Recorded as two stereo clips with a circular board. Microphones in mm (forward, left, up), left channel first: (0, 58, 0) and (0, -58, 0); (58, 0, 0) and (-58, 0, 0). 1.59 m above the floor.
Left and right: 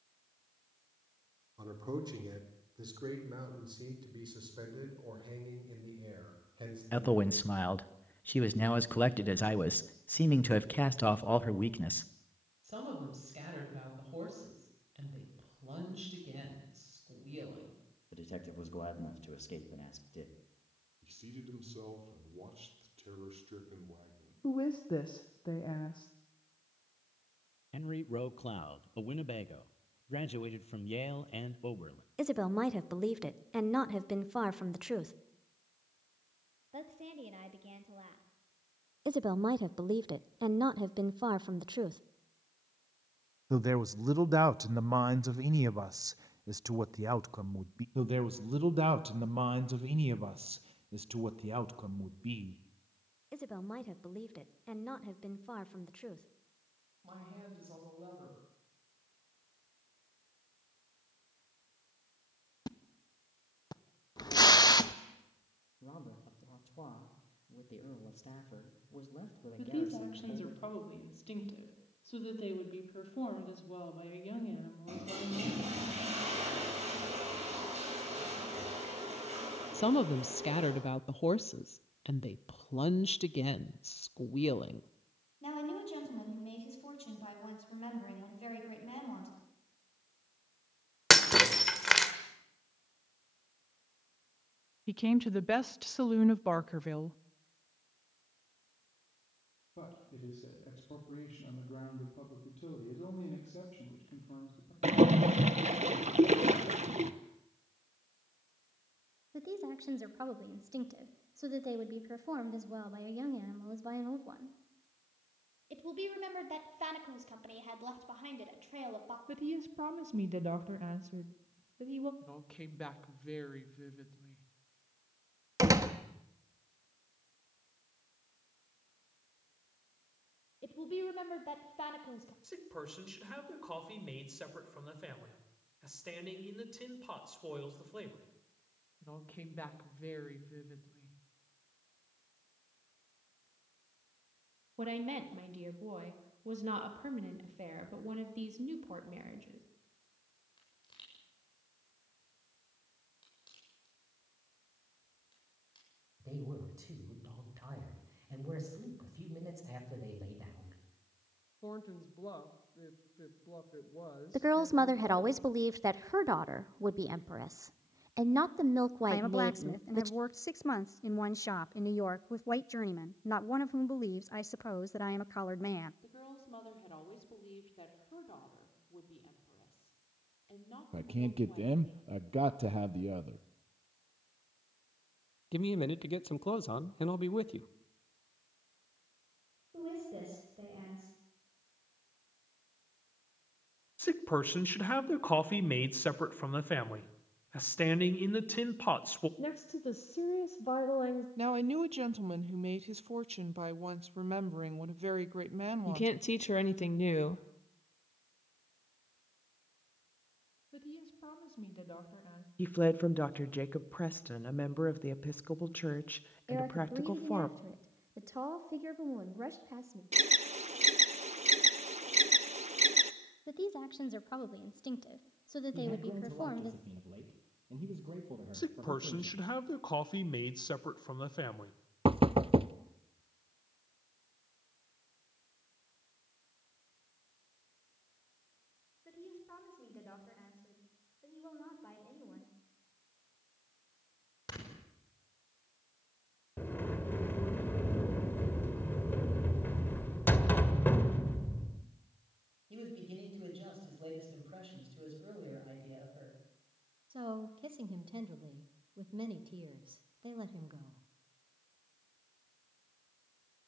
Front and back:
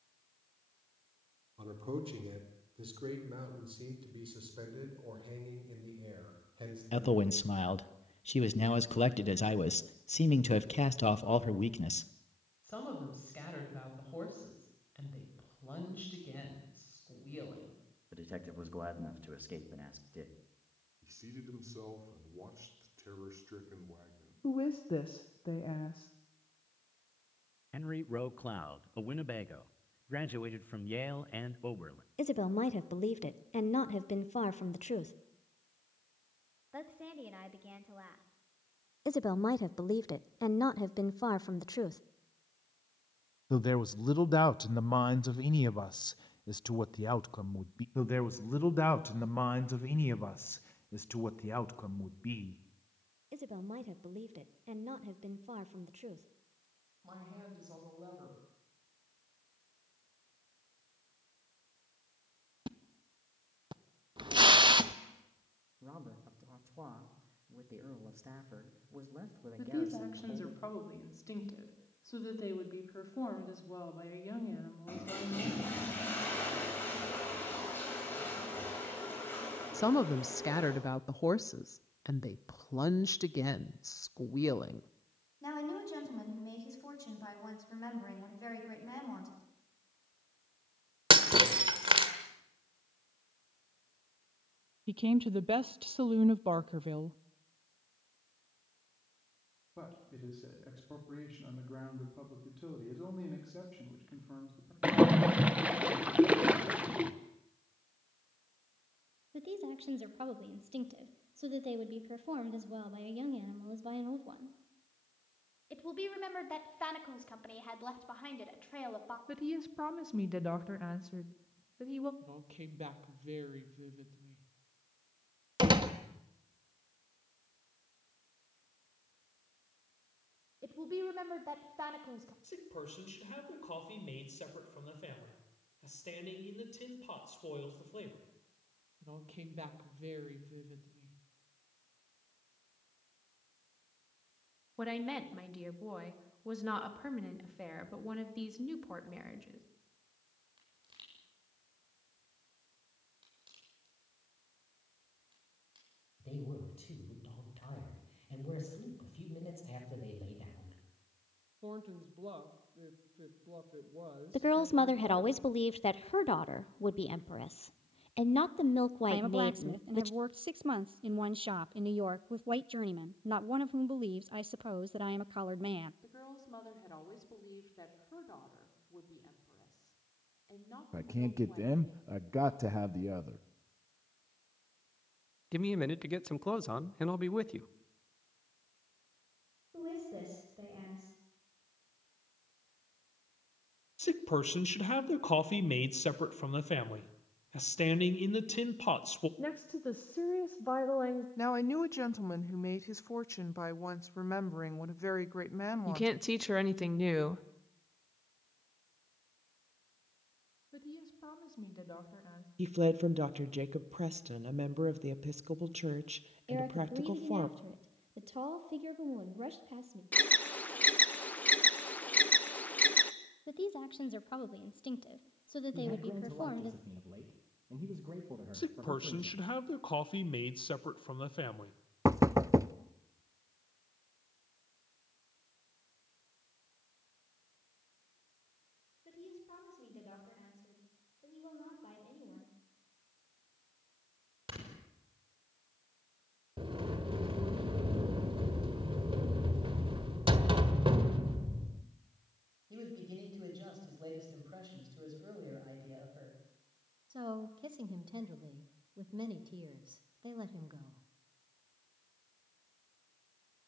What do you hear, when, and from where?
1.6 s a man speaking: 145° right, 3.5 m; by 7.3 s 135° right, 6.5 m
6.9 s a man speaking: 15° left, 1.0 m
12.6 s a woman speaking: 75° right, 6.5 m
18.1 s a man speaking: 105° left, 3 m
21.0 s a man speaking: 115° right, 4.5 m
24.4 s a woman speaking: 40° left, 1.4 m
27.7 s a man speaking: 75° left, 0.9 m
32.2 s a woman speaking: 5° right, 1.1 m
36.7 s a woman speaking: 105° right, 2.5 m
39.0 s a woman speaking: 50° right, 0.6 m
43.5 s a man speaking: 40° right, 0.5 m
48.0 s a man speaking: 70° right, 1.0 m
53.3 s a woman speaking: 170° left, 1.3 m
57.0 s a woman speaking: 130° right, 9 m
62.7 s a splash: 140° left, 0.7 m
65.8 s a man speaking: 115° left, 3.5 m
69.6 s a woman speaking: 65° left, 4.5 m
74.9 s a toilet flushing: 70° right, 10 m
79.7 s a woman speaking: 60° left, 0.5 m
85.4 s a woman speaking: 65° left, 9 m
91.1 s breaking glass: 175° left, 1.7 m
94.9 s a woman speaking: straight behind, 0.5 m
99.8 s a man speaking: 90° left, 4 m
104.8 s a splash: 100° right, 1.5 m
109.3 s a woman speaking: 150° right, 2.5 m
115.7 s a woman speaking: 80° right, 4 m
119.3 s a woman speaking: 95° right, 1.5 m
122.2 s a woman speaking: 175° left, 2 m
125.6 s a door slam: 145° right, 1.3 m
130.6 s a woman speaking: 120° left, 1.9 m
132.4 s a man speaking: 5° right, 5 m
139.0 s a woman speaking: 165° left, 2.5 m
144.8 s a woman speaking: 90° right, 2.5 m
150.6 s a pop: 135° left, 8.5 m
156.2 s a man speaking: 30° right, 7 m
161.6 s a woman speaking: 145° left, 2.5 m
164.3 s a woman speaking: 30° right, 0.8 m
169.1 s a woman speaking: 150° left, 0.5 m
176.0 s a woman speaking: 55° left, 4 m
180.9 s a man speaking: 115° right, 0.7 m
185.5 s a man speaking: 80° left, 0.8 m
189.7 s a woman speaking: 125° right, 8.5 m
194.0 s a man speaking: 15° left, 1.3 m
199.4 s a woman speaking: 75° left, 1.1 m
201.4 s a woman speaking: 65° right, 0.7 m
205.9 s a woman speaking: 95° left, 0.8 m
210.7 s a woman speaking: 50° left, 3.5 m
212.6 s a woman speaking: 165° left, 1.2 m
216.5 s a woman speaking: 155° right, 2.5 m
220.1 s an alarm: 75° right, 1.0 m
223.5 s a woman speaking: 40° left, 1.4 m
225.7 s a man speaking: 125° right, 2.5 m
228.5 s a man speaking: 40° left, 1.1 m
232.1 s knocking: 120° right, 0.6 m
239.1 s a woman speaking: 20° left, 6.5 m
244.5 s snoring: 145° left, 6 m
246.6 s a sliding door: 160° left, 1.9 m
252.7 s a man speaking: 125° right, 10 m
257.1 s a woman speaking: 135° right, 2 m